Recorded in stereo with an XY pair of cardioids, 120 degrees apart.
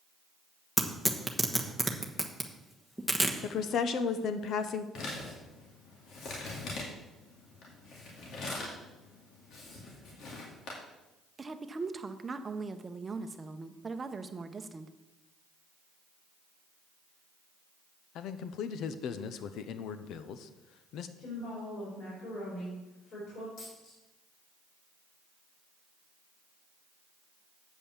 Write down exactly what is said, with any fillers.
The procession was then passing It had become the talk not only of the Leona settlement, but of others more distant. Having completed his business with the inward bills, Mister Timball of macaroni for twelve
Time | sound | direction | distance
0.8 | tearing paper | 5° left | 1.3 m
3.4 | a woman speaking | 55° left | 0.9 m
5.0 | a man speaking | 65° left | 2.5 m
11.4 | a woman speaking | 25° right | 0.8 m
18.1 | a man speaking | 65° left | 0.7 m
21.2 | a woman speaking | 55° left | 4.5 m
23.6 | a dropped coin | 65° left | 5.5 m